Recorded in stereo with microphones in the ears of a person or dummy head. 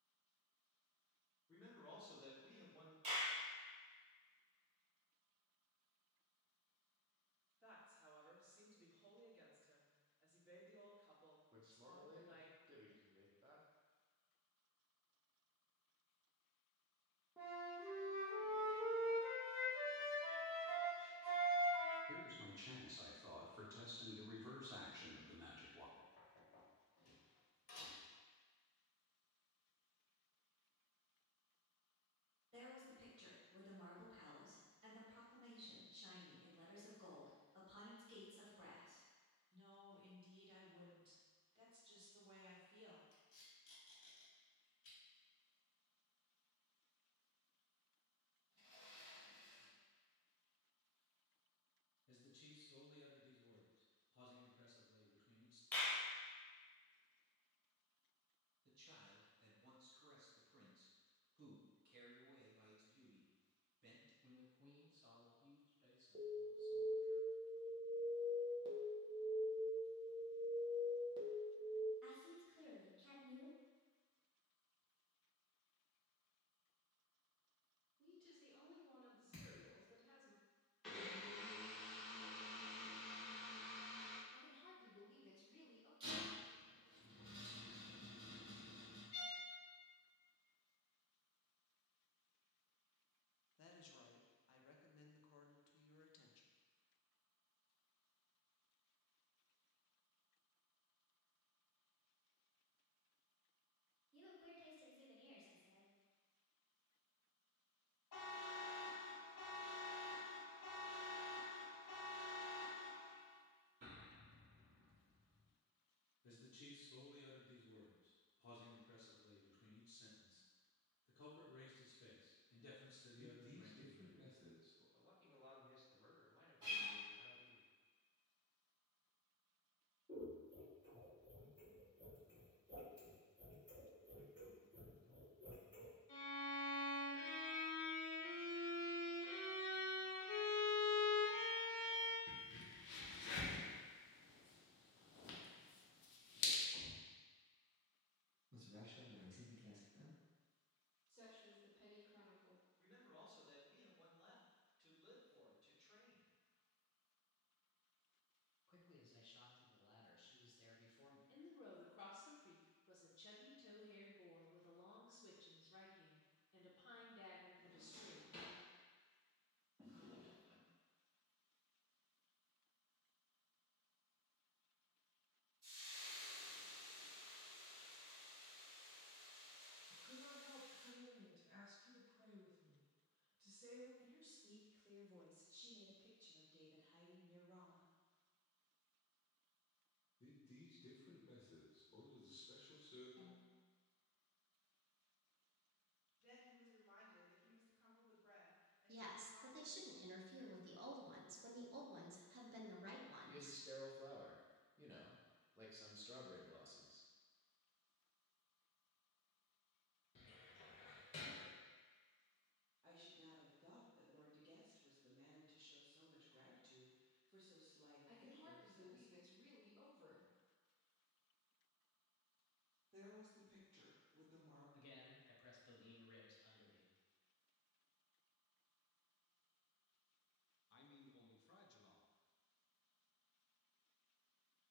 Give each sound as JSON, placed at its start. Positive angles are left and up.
{"t": 1.5, "sound": "a man speaking", "side_deg": 5, "distance_m": 1.2}
{"t": 3.0, "sound": "a clap", "side_deg": -40, "distance_m": 1.6}
{"t": 7.6, "sound": "a woman speaking", "side_deg": -15, "distance_m": 1.6}
{"t": 11.5, "sound": "a man speaking", "side_deg": -25, "distance_m": 0.6}
{"t": 17.4, "sound": "a flute", "side_deg": -5, "distance_m": 0.5}
{"t": 22.1, "sound": "a man speaking", "side_deg": -15, "distance_m": 0.7}
{"t": 26.0, "sound": "knocking", "side_deg": 45, "distance_m": 0.9}
{"t": 32.5, "sound": "a woman speaking", "side_deg": -35, "distance_m": 2.0}
{"t": 39.5, "sound": "a woman speaking", "side_deg": -35, "distance_m": 1.3}
{"t": 43.1, "sound": "tape being pulled", "side_deg": 60, "distance_m": 0.9}
{"t": 48.5, "sound": "a sliding door", "side_deg": -30, "distance_m": 1.7}
{"t": 52.1, "sound": "a man speaking", "side_deg": 70, "distance_m": 1.0}
{"t": 55.7, "sound": "a clap", "side_deg": 0, "distance_m": 0.5}
{"t": 58.6, "sound": "a man speaking", "side_deg": -55, "distance_m": 1.2}
{"t": 64.2, "sound": "a man speaking", "side_deg": -35, "distance_m": 1.0}
{"t": 66.2, "sound": "an alarm", "side_deg": -30, "distance_m": 0.7}
{"t": 72.0, "sound": "a woman speaking", "side_deg": -5, "distance_m": 1.4}
{"t": 78.0, "sound": "a woman speaking", "side_deg": -5, "distance_m": 1.5}
{"t": 79.3, "sound": "a thud", "side_deg": 25, "distance_m": 0.8}
{"t": 80.8, "sound": "a blender", "side_deg": 0, "distance_m": 0.6}
{"t": 84.3, "sound": "a woman speaking", "side_deg": 30, "distance_m": 1.1}
{"t": 86.0, "sound": "a rattle", "side_deg": -30, "distance_m": 1.1}
{"t": 89.1, "sound": "a violin", "side_deg": 35, "distance_m": 0.6}
{"t": 93.6, "sound": "a woman speaking", "side_deg": 60, "distance_m": 0.5}
{"t": 104.1, "sound": "a woman speaking", "side_deg": -5, "distance_m": 1.8}
{"t": 108.1, "sound": "a buzzer", "side_deg": 70, "distance_m": 0.8}
{"t": 113.8, "sound": "an explosion", "side_deg": -45, "distance_m": 0.7}
{"t": 116.2, "sound": "a man speaking", "side_deg": 65, "distance_m": 0.8}
{"t": 123.2, "sound": "a man speaking", "side_deg": -55, "distance_m": 1.6}
{"t": 124.9, "sound": "a man speaking", "side_deg": -25, "distance_m": 1.6}
{"t": 126.6, "sound": "a guitar", "side_deg": -30, "distance_m": 1.8}
{"t": 130.1, "sound": "scissors", "side_deg": -25, "distance_m": 1.7}
{"t": 136.1, "sound": "a violin", "side_deg": 15, "distance_m": 1.1}
{"t": 142.3, "sound": "a crack", "side_deg": 60, "distance_m": 0.7}
{"t": 146.7, "sound": "a thud", "side_deg": -10, "distance_m": 0.7}
{"t": 148.5, "sound": "a man speaking", "side_deg": -55, "distance_m": 1.5}
{"t": 151.1, "sound": "a woman speaking", "side_deg": -15, "distance_m": 1.9}
{"t": 152.8, "sound": "a man speaking", "side_deg": 0, "distance_m": 2.0}
{"t": 158.7, "sound": "a man speaking", "side_deg": 25, "distance_m": 1.1}
{"t": 161.3, "sound": "a woman speaking", "side_deg": 45, "distance_m": 0.8}
{"t": 167.6, "sound": "a drawer", "side_deg": 10, "distance_m": 1.9}
{"t": 169.8, "sound": "a drawer", "side_deg": -20, "distance_m": 1.0}
{"t": 175.6, "sound": "frying", "side_deg": -30, "distance_m": 1.8}
{"t": 179.9, "sound": "a woman speaking", "side_deg": -55, "distance_m": 1.5}
{"t": 184.0, "sound": "a woman speaking", "side_deg": -20, "distance_m": 1.8}
{"t": 190.2, "sound": "a man speaking", "side_deg": 35, "distance_m": 0.7}
{"t": 193.2, "sound": "a snare drum", "side_deg": 60, "distance_m": 1.0}
{"t": 196.2, "sound": "a woman speaking", "side_deg": -5, "distance_m": 1.7}
{"t": 198.9, "sound": "a woman speaking", "side_deg": -50, "distance_m": 0.6}
{"t": 203.3, "sound": "a man speaking", "side_deg": -20, "distance_m": 0.7}
{"t": 210.2, "sound": "a cupboard door", "side_deg": 30, "distance_m": 0.5}
{"t": 212.8, "sound": "a woman speaking", "side_deg": -30, "distance_m": 1.0}
{"t": 218.1, "sound": "a woman speaking", "side_deg": -25, "distance_m": 0.8}
{"t": 222.9, "sound": "a woman speaking", "side_deg": -35, "distance_m": 0.7}
{"t": 224.7, "sound": "a man speaking", "side_deg": 70, "distance_m": 1.0}
{"t": 230.7, "sound": "a man speaking", "side_deg": 50, "distance_m": 0.5}